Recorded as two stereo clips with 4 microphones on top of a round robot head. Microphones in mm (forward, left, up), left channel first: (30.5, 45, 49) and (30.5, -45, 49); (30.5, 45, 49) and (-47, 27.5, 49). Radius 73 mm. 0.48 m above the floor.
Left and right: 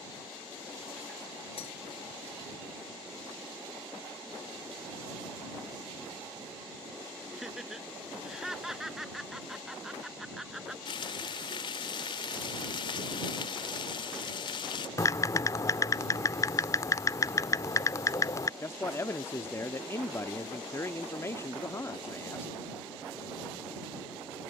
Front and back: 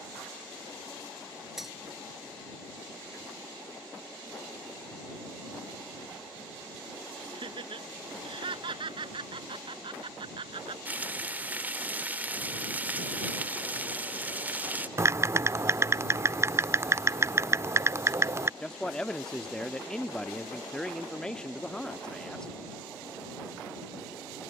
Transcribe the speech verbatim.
Just what evidence is there that anybody has been clearing information to the Hans, I asked.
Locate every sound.
1.6 s breaking glass: 105° left
7.3 s laughter: 175° right
10.8 s frying: 125° left
15.0 s typing on a keyboard: 140° left
18.6 s a man speaking: 85° left